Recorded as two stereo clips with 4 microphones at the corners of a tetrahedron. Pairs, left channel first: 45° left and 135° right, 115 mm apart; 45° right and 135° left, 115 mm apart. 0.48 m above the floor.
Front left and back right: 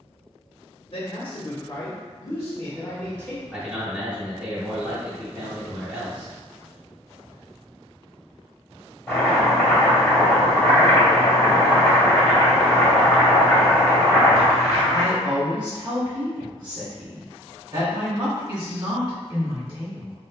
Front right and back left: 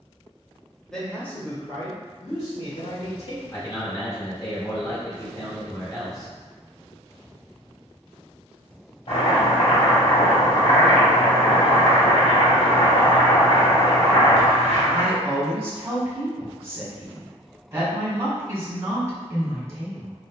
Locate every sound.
0.9 s a man speaking: 40° left, 1.1 m; by 3.4 s 35° right, 1.5 m
3.5 s a man speaking: 60° right, 1.0 m
9.1 s chopping: 35° right, 1.9 m
14.9 s a woman speaking: straight behind, 1.6 m